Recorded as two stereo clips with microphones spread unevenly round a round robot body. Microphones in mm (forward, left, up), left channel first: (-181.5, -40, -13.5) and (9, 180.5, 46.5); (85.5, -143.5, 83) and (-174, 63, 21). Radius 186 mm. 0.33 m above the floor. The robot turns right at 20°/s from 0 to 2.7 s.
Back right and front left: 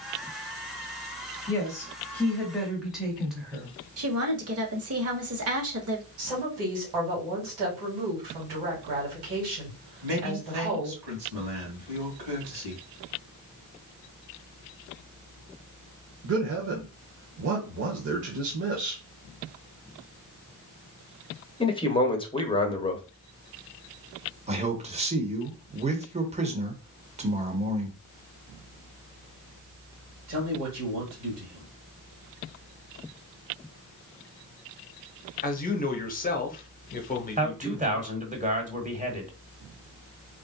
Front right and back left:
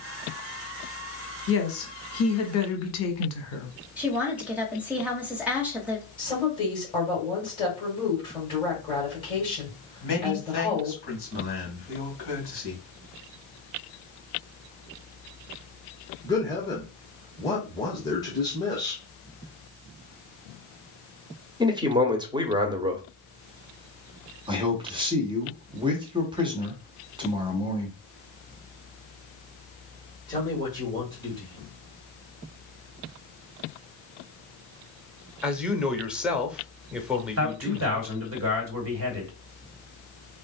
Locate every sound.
1.5 s a woman speaking: 80° right, 1.1 m; by 3.8 s 55° right, 1.1 m
4.0 s a woman speaking: 70° left, 1.5 m
6.2 s a woman speaking: 45° left, 3 m
10.0 s a man speaking: 20° left, 2.5 m
16.2 s a man speaking: 50° left, 1.0 m
21.6 s a man speaking: 170° right, 1.0 m
24.5 s a man speaking: 115° left, 1.1 m
30.3 s a man speaking: 45° left, 1.8 m
35.4 s a man speaking: 145° right, 1.1 m
37.4 s a man speaking: 120° left, 1.6 m